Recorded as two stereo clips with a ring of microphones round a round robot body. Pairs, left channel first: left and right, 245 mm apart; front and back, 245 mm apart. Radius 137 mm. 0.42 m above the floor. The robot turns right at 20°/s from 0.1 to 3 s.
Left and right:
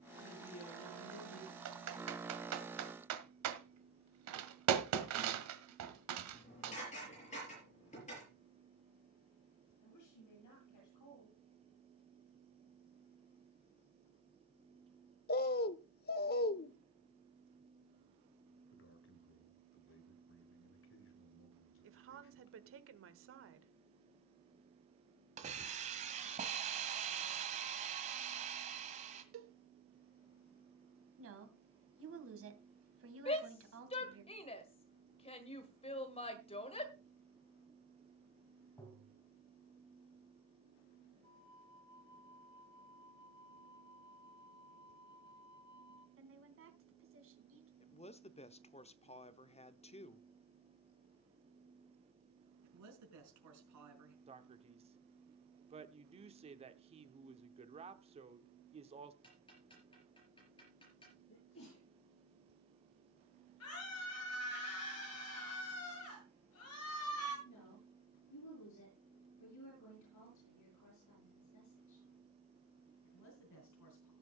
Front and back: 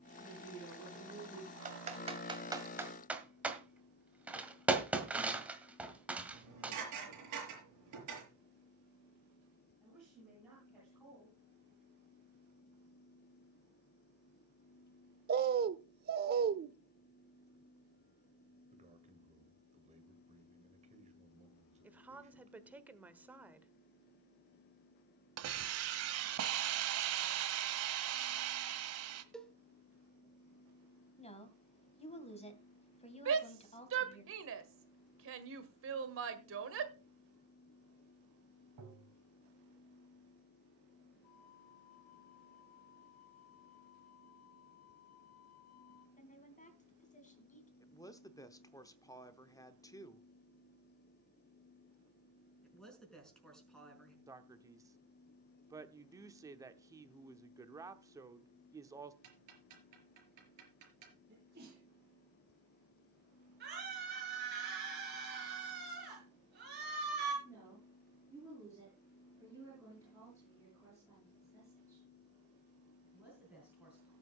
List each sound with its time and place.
0.2 s a woman speaking: 70° left, 8 m; by 1.6 s 100° left, 8 m
1.6 s typing on a keyboard: 120° right, 1.8 m; by 6.7 s 95° right, 1.8 m
6.3 s dishes clattering: 155° left, 6 m
9.8 s a woman speaking: 100° left, 9 m
15.3 s a bird: 135° left, 0.7 m
18.7 s a man speaking: 120° left, 2.0 m
21.8 s a woman speaking: 95° right, 1.4 m
25.4 s a hiss: 155° right, 1.2 m
29.3 s a cowbell: 85° right, 1.0 m
31.2 s a woman speaking: 65° right, 3 m
33.2 s a shout: 155° left, 1.8 m
38.8 s tapping: 170° left, 2 m
41.2 s a flute: 20° left, 2.5 m
46.2 s a woman speaking: 60° right, 3 m
47.8 s a man speaking: 60° left, 0.8 m
52.6 s a man speaking: 85° right, 5 m
54.3 s a man speaking: 120° right, 1.0 m
59.2 s ticking: 160° left, 4 m
61.3 s a sneeze: 130° left, 7.5 m
63.6 s a scream: 125° left, 8 m
67.5 s a woman speaking: 100° left, 7.5 m
73.0 s a man speaking: 95° left, 3.5 m